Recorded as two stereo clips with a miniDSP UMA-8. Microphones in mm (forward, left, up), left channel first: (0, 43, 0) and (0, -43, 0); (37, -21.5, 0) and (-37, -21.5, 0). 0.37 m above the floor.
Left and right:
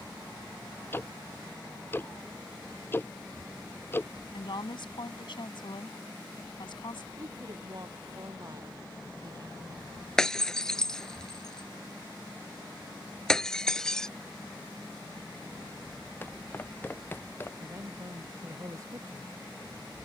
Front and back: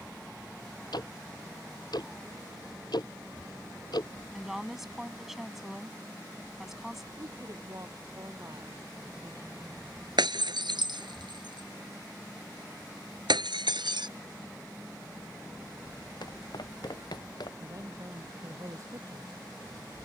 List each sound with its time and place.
0.9 s ticking: 25° left
4.3 s a woman speaking: 95° left
7.2 s a woman speaking: 135° right
10.2 s breaking glass: 170° left
16.2 s footsteps: 25° left
17.6 s a man speaking: 140° right